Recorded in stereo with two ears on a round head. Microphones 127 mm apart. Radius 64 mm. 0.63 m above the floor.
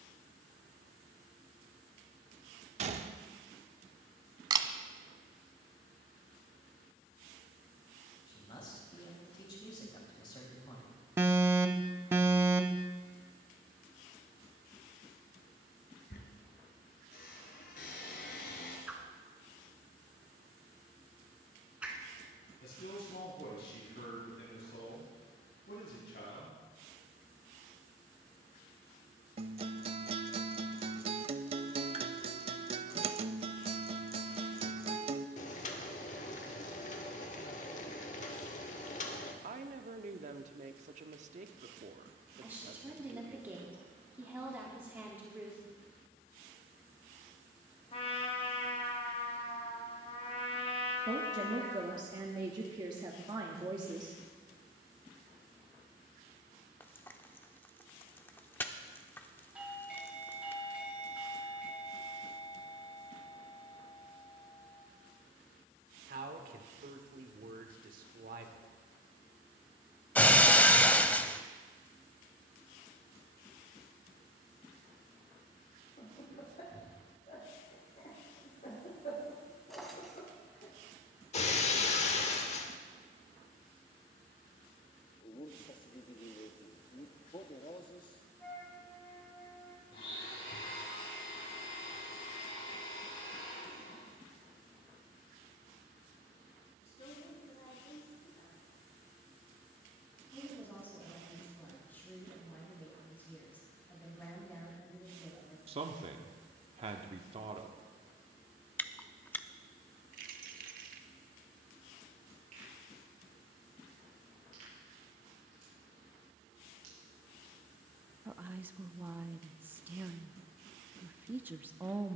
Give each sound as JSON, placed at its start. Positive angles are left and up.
{"t": 2.8, "sound": "a gunshot", "side_deg": -50, "distance_m": 0.8}
{"t": 4.5, "sound": "a camera shutter", "side_deg": -30, "distance_m": 0.9}
{"t": 8.3, "sound": "a man speaking", "side_deg": 30, "distance_m": 4.0}
{"t": 11.2, "sound": "an alarm", "side_deg": -15, "distance_m": 0.6}
{"t": 16.1, "sound": "a squeak", "side_deg": 65, "distance_m": 2.0}
{"t": 18.9, "sound": "a whoosh", "side_deg": -10, "distance_m": 2.5}
{"t": 22.6, "sound": "a man speaking", "side_deg": 80, "distance_m": 4.0}
{"t": 29.4, "sound": "a guitar", "side_deg": -40, "distance_m": 0.6}
{"t": 35.4, "sound": "boiling", "side_deg": 60, "distance_m": 1.4}
{"t": 39.4, "sound": "a woman speaking", "side_deg": -55, "distance_m": 0.9}
{"t": 42.4, "sound": "a woman speaking", "side_deg": -15, "distance_m": 1.7}
{"t": 47.9, "sound": "a trumpet", "side_deg": 40, "distance_m": 1.5}
{"t": 51.1, "sound": "a woman speaking", "side_deg": -30, "distance_m": 1.2}
{"t": 56.8, "sound": "frying", "side_deg": 15, "distance_m": 0.7}
{"t": 59.5, "sound": "a doorbell", "side_deg": -10, "distance_m": 1.5}
{"t": 66.1, "sound": "a man speaking", "side_deg": -65, "distance_m": 1.8}
{"t": 70.2, "sound": "breaking glass", "side_deg": 10, "distance_m": 0.7}
{"t": 76.0, "sound": "laughter", "side_deg": 50, "distance_m": 2.0}
{"t": 79.7, "sound": "a drawer", "side_deg": 0, "distance_m": 1.8}
{"t": 81.3, "sound": "breaking glass", "side_deg": 50, "distance_m": 1.1}
{"t": 85.2, "sound": "a man speaking", "side_deg": 35, "distance_m": 0.6}
{"t": 88.4, "sound": "a flute", "side_deg": 20, "distance_m": 5.0}
{"t": 89.9, "sound": "a blender", "side_deg": 65, "distance_m": 5.5}
{"t": 96.8, "sound": "a woman speaking", "side_deg": 45, "distance_m": 5.0}
{"t": 100.3, "sound": "a woman speaking", "side_deg": 15, "distance_m": 5.0}
{"t": 105.7, "sound": "a man speaking", "side_deg": -40, "distance_m": 1.0}
{"t": 108.8, "sound": "chewing", "side_deg": 15, "distance_m": 0.5}
{"t": 110.1, "sound": "keys jangling", "side_deg": -70, "distance_m": 1.1}
{"t": 112.5, "sound": "a pop", "side_deg": -55, "distance_m": 7.5}
{"t": 118.2, "sound": "a woman speaking", "side_deg": -15, "distance_m": 0.5}